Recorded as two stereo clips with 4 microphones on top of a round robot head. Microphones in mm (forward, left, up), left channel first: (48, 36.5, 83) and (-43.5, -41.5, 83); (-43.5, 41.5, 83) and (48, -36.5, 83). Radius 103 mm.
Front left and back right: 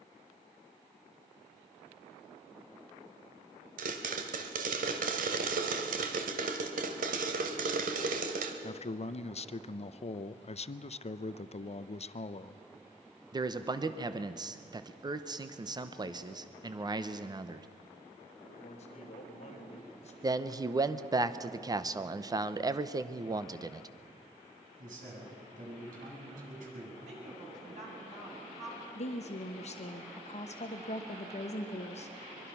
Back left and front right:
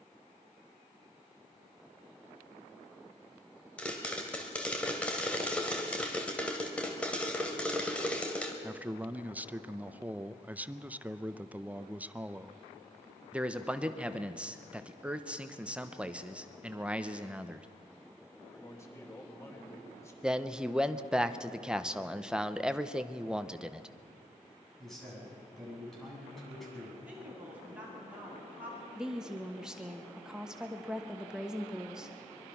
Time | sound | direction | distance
3.8 | a pop | 140° right | 1.6 m
8.6 | a man speaking | 35° left | 0.6 m
13.3 | a man speaking | 115° right | 1.1 m
18.5 | a man speaking | 70° left | 3 m
20.2 | a man speaking | 120° right | 0.9 m
24.8 | a man speaking | 130° right | 8 m
27.1 | a woman speaking | 120° right | 8.5 m
28.9 | a woman speaking | 45° left | 1.3 m